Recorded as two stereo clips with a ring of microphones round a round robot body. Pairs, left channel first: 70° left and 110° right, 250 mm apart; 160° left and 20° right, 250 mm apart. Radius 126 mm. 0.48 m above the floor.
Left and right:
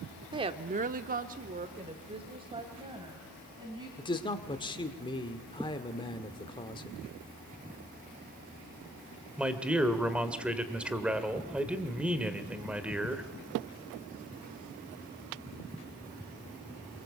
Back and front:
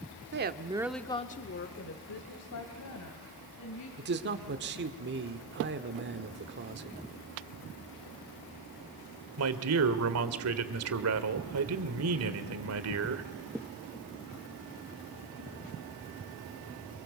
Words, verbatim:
They have merely gone to work in a business-like manner. And you... It does not but suit me. I am a man of the closet. My dear, remonstrated Mister Rattle, I didn't mean anything, my dear.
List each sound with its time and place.
0.3 s a woman speaking: 45° right, 1.2 m; by 3.9 s 175° left, 4.5 m
4.0 s a man speaking: straight ahead, 1.4 m
9.4 s a man speaking: 30° right, 1.8 m